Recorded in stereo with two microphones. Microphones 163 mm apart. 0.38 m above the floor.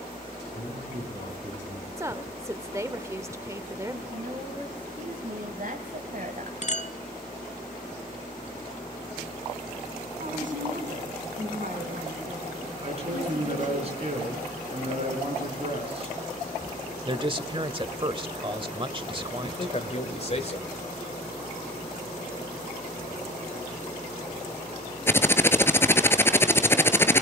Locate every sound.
0.5 s a man speaking: 30° right (ahead or behind), 8.5 m; by 1.9 s 45° right (ahead or behind), 8.5 m
2.0 s a woman speaking: 20° right (ahead or behind), 0.8 m
4.1 s a woman speaking: 60° right (ahead or behind), 1.8 m
6.6 s a clink: 45° left (ahead or behind), 0.8 m
10.2 s a woman speaking: 55° right (ahead or behind), 4 m
12.8 s a man speaking: 40° right (ahead or behind), 5.5 m
17.1 s a man speaking: 30° right (ahead or behind), 1.2 m
19.4 s a man speaking: 40° left (ahead or behind), 1.9 m
25.1 s typing on a keyboard: 15° left (ahead or behind), 0.9 m